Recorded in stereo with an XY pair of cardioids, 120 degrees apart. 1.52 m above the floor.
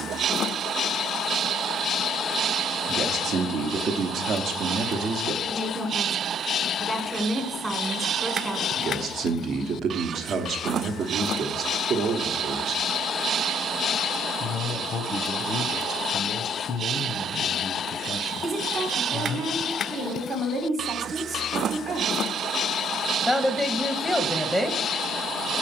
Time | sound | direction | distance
2.9 | a man speaking | 55° right | 0.9 m
5.5 | a woman speaking | 15° right | 1.2 m
8.8 | a man speaking | 55° right | 0.9 m
14.4 | a man speaking | 45° left | 0.6 m
18.4 | a woman speaking | 45° right | 1.2 m
23.3 | a woman speaking | 5° left | 0.7 m